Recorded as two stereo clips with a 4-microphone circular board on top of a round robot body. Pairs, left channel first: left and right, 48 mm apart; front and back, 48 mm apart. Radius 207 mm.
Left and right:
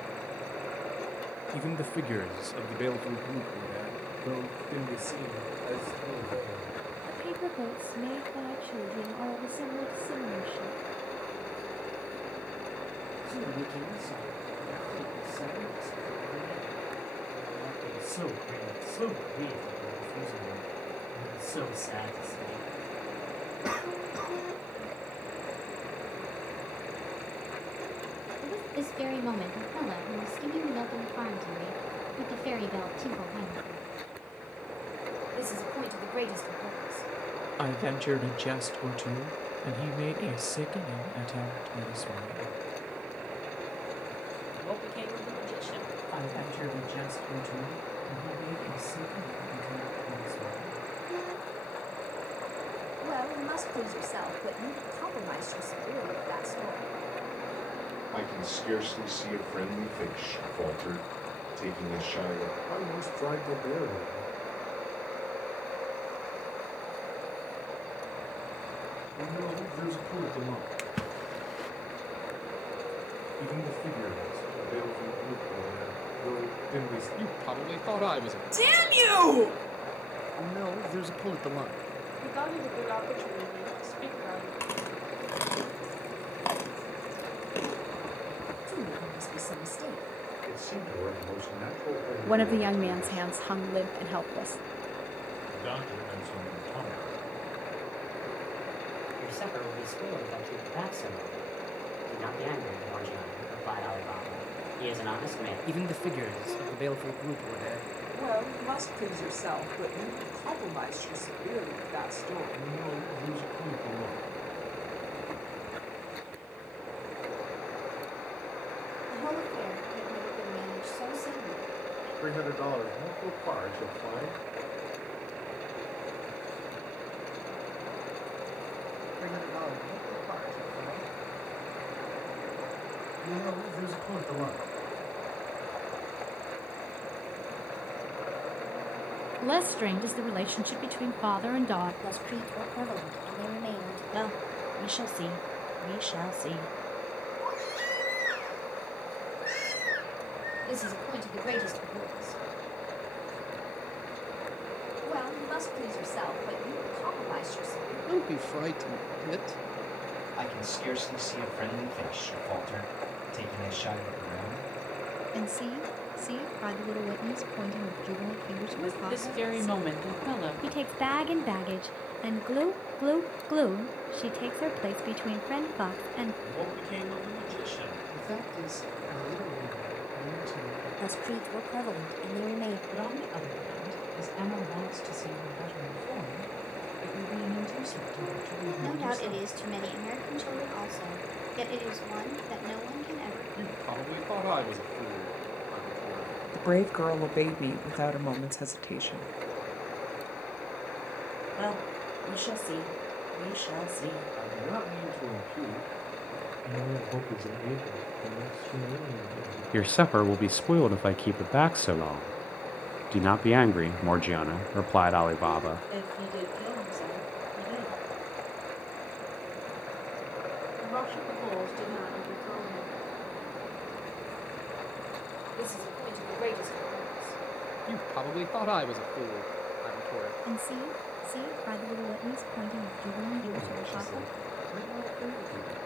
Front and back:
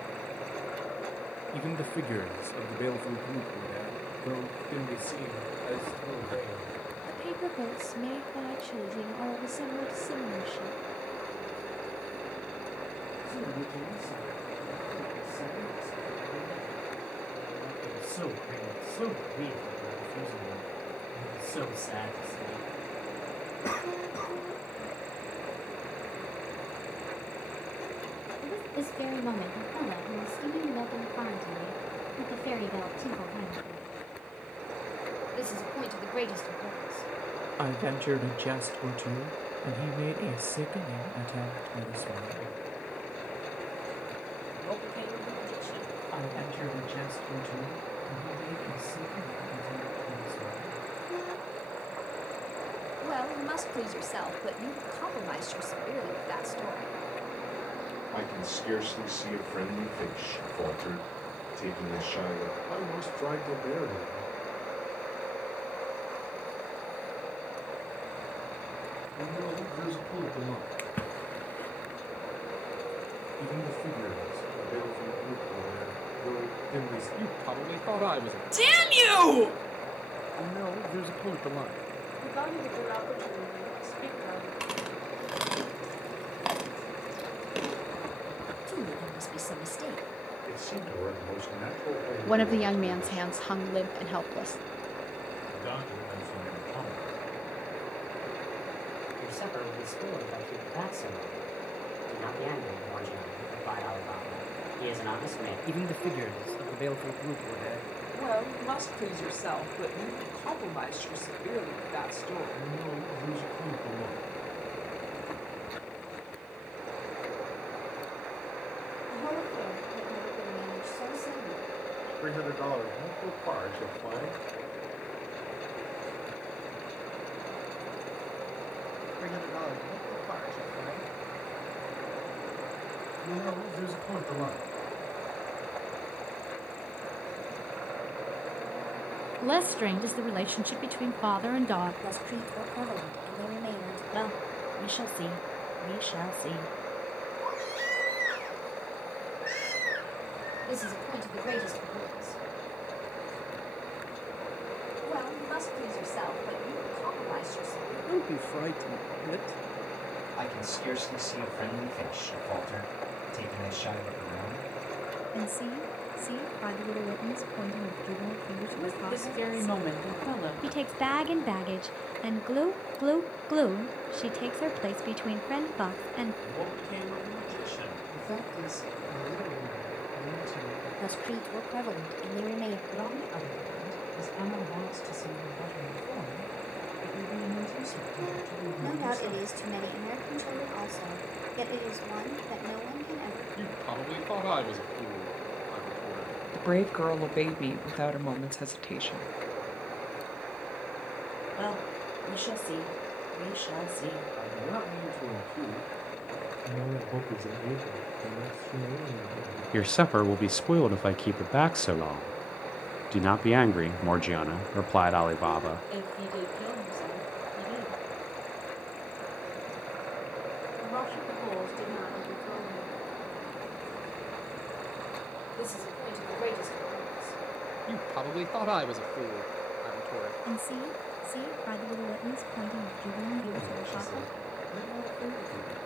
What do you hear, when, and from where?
1.5 s a man speaking: 60° left, 0.9 m; by 6.8 s 60° right, 3 m
7.1 s a woman speaking: 80° right, 0.9 m
13.3 s a man speaking: 5° left, 1.7 m
17.8 s a man speaking: 60° left, 4.5 m
23.6 s a cough: 15° right, 2 m
28.4 s a woman speaking: 15° right, 1.9 m
35.4 s a woman speaking: 60° right, 1.5 m
37.6 s a woman speaking: straight behind, 1.1 m
44.5 s a man speaking: 10° left, 2.5 m
46.1 s a woman speaking: 55° left, 5 m
53.0 s a woman speaking: 85° right, 1.8 m
58.1 s a man speaking: straight ahead, 4 m
62.7 s a man speaking: 70° left, 1.9 m
69.2 s a man speaking: 60° left, 4.5 m
70.8 s a splash: straight ahead, 1.0 m
73.4 s a man speaking: 25° left, 4 m
77.2 s a man speaking: 175° left, 1.0 m
78.5 s a shout: 100° right, 1.5 m
80.4 s a man speaking: straight ahead, 0.7 m
82.2 s a woman speaking: 15° left, 3.5 m
84.6 s chewing: 105° left, 1.5 m
88.7 s a woman speaking: 85° right, 1.5 m
90.5 s a man speaking: 45° right, 3.5 m
92.2 s a woman speaking: 65° right, 0.8 m
95.5 s a man speaking: straight ahead, 3 m
99.2 s a man speaking: 25° left, 4 m
105.7 s a man speaking: 10° right, 1.2 m
108.1 s a woman speaking: 55° right, 2.5 m
112.5 s a man speaking: 40° left, 4 m
119.1 s a woman speaking: straight ahead, 3.5 m
122.2 s a man speaking: 45° left, 2.0 m
129.2 s a man speaking: 85° right, 1.9 m
133.2 s a man speaking: 50° left, 5 m
139.4 s a woman speaking: 135° right, 0.8 m
142.0 s a woman speaking: 145° left, 1.3 m
144.1 s a woman speaking: 35° right, 1.3 m
147.4 s a baby crying: 40° left, 5 m
150.7 s a woman speaking: 15° left, 4 m
155.0 s a woman speaking: 10° left, 4.5 m
158.1 s a woman speaking: 10° right, 0.6 m
160.4 s a man speaking: 20° left, 6 m
165.3 s a woman speaking: 15° right, 0.8 m
168.7 s a woman speaking: 10° left, 1.9 m
170.6 s a woman speaking: 130° right, 0.8 m
176.4 s a man speaking: 10° left, 5.5 m
178.1 s a man speaking: 10° left, 3.5 m
181.0 s a woman speaking: 55° left, 1.5 m
182.9 s a woman speaking: 10° right, 4 m
188.8 s a woman speaking: 160° right, 1.7 m
193.6 s a man speaking: 65° right, 1.9 m
196.5 s a woman speaking: 60° left, 1.0 m
201.6 s a woman speaking: 45° left, 2 m
204.4 s a man speaking: 30° right, 2 m
206.7 s a man speaking: 165° left, 1.1 m
209.7 s a man speaking: 55° left, 0.6 m
215.9 s a woman speaking: 55° left, 5 m
220.8 s a woman speaking: 25° left, 2 m
225.6 s a woman speaking: 35° left, 2.5 m
227.9 s a man speaking: 115° left, 0.6 m
230.4 s a woman speaking: 40° right, 1.0 m
233.2 s a man speaking: 20° right, 3.5 m